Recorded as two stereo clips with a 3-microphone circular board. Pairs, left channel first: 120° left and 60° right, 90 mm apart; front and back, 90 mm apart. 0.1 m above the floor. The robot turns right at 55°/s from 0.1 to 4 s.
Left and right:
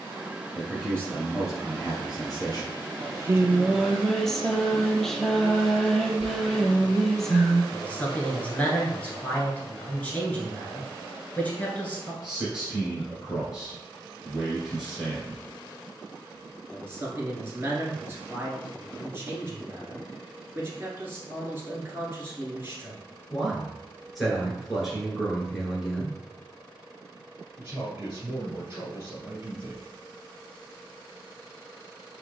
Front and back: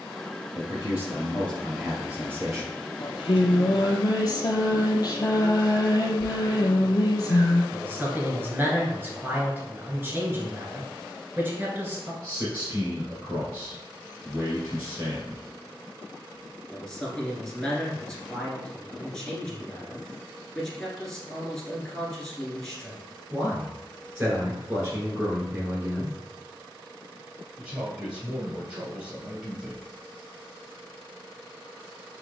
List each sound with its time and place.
0.6 s a man speaking: 25° left, 1.7 m; by 2.7 s 145° left, 1.7 m
3.0 s singing: 20° right, 0.6 m; by 7.6 s 35° left, 0.6 m
7.7 s a man speaking: 165° left, 1.1 m
12.2 s a man speaking: 135° right, 1.7 m
16.7 s a man speaking: 75° right, 1.3 m
23.3 s a man speaking: 145° right, 1.3 m
27.6 s a man speaking: 110° right, 2.0 m